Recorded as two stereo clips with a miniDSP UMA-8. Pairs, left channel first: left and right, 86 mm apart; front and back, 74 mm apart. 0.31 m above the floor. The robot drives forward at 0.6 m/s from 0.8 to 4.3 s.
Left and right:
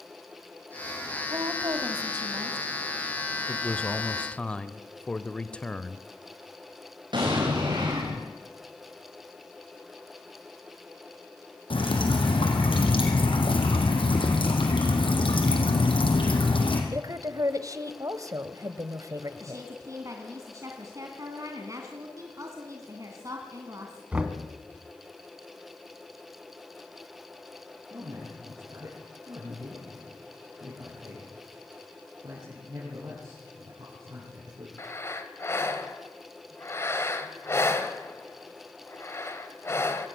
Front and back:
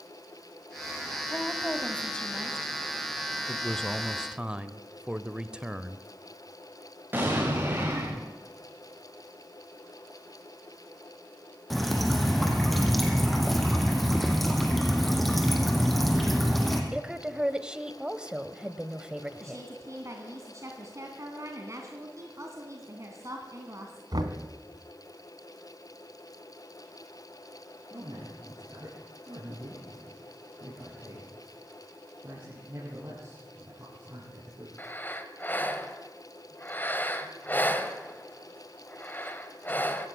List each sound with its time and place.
1.3 s a woman speaking: 60° right, 2.5 m; by 2.7 s 80° right, 2.5 m
3.5 s a man speaking: 35° left, 0.9 m; by 6.0 s 135° left, 0.9 m
7.1 s an explosion: 120° right, 8 m
11.7 s dripping: 90° left, 3.5 m
16.9 s a woman speaking: 110° right, 1.4 m
19.4 s a woman speaking: 140° right, 2.5 m
24.1 s knocking: 165° right, 2 m
27.9 s a man speaking: 130° right, 9 m
34.8 s breathing: 50° left, 1.6 m